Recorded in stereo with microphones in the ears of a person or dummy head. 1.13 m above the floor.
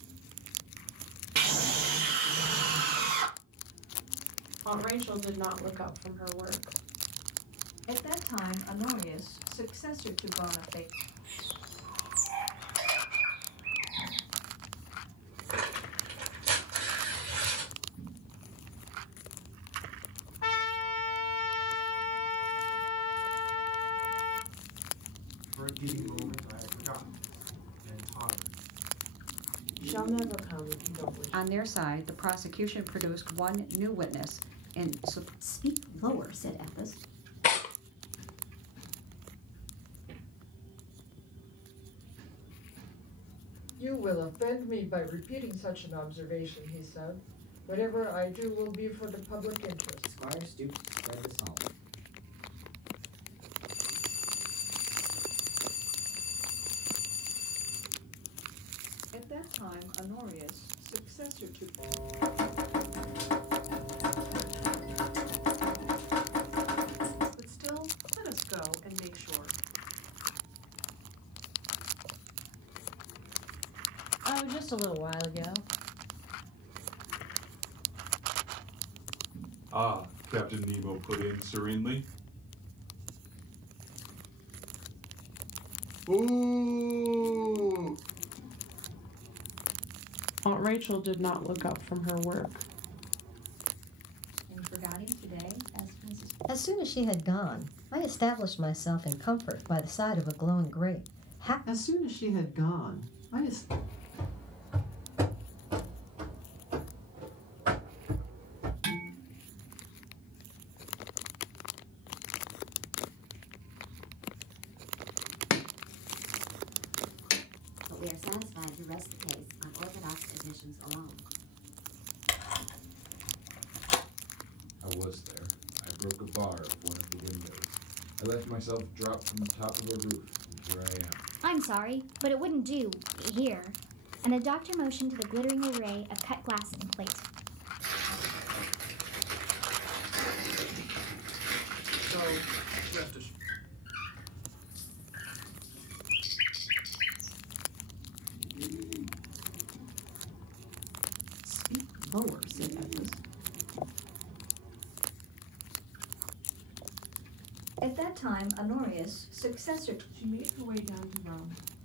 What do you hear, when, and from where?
1.4 s a scream: 45° right (ahead or behind), 1.2 m
4.7 s a woman speaking: 70° right (ahead or behind), 2.5 m
7.9 s a woman speaking: 75° left (ahead or behind), 1.8 m
10.9 s a bird: 75° right (ahead or behind), 3.5 m
15.5 s tearing paper: 45° right (ahead or behind), 2.5 m
20.4 s a trumpet: 60° left (ahead or behind), 2.5 m
25.6 s a man speaking: 80° right, 4 m
29.8 s a woman speaking: 10° left (ahead or behind), 1.6 m
31.3 s a woman speaking: 75° right (ahead or behind), 0.6 m
35.4 s a woman speaking: 65° left (ahead or behind), 1.2 m
37.4 s tearing paper: 40° left (ahead or behind), 0.7 m
43.8 s a woman speaking: 40° left (ahead or behind), 2 m
50.0 s a man speaking: 50° right (ahead or behind), 2.5 m
53.7 s a bell: 40° left (ahead or behind), 0.9 m
59.1 s a woman speaking: 55° right (ahead or behind), 2.5 m
61.8 s dripping: 35° left (ahead or behind), 1.4 m
67.4 s a woman speaking: 70° right (ahead or behind), 1.3 m
74.2 s a woman speaking: 20° left (ahead or behind), 0.7 m
79.7 s a man speaking: 15° right (ahead or behind), 1.6 m
86.1 s a shout: centre (ahead or behind), 0.8 m
90.5 s a woman speaking: 30° left (ahead or behind), 0.6 m
94.5 s a woman speaking: 40° right (ahead or behind), 2 m
96.5 s a woman speaking: 20° left (ahead or behind), 0.6 m
101.7 s a woman speaking: 45° left (ahead or behind), 2.5 m
103.7 s running footsteps: 30° left (ahead or behind), 1.2 m; by 108.7 s 55° right (ahead or behind), 3 m
108.8 s dishes clattering: 80° right, 3.5 m
115.5 s chopping: 65° left (ahead or behind), 1.0 m
117.9 s a woman speaking: 60° right (ahead or behind), 3.5 m
122.3 s a camera shutter: 35° left (ahead or behind), 0.7 m
124.8 s a man speaking: 55° right (ahead or behind), 2.5 m
131.4 s a woman speaking: 35° right (ahead or behind), 0.5 m
137.8 s tearing paper: 75° right (ahead or behind), 2.5 m
142.0 s a man speaking: 70° right (ahead or behind), 1.6 m
143.4 s a squeak: 40° left (ahead or behind), 1.9 m
146.1 s a bird: 20° left (ahead or behind), 0.7 m
151.4 s a woman speaking: 85° right, 0.9 m
157.8 s a woman speaking: 70° right (ahead or behind), 3.5 m
160.1 s a woman speaking: 75° right (ahead or behind), 1.1 m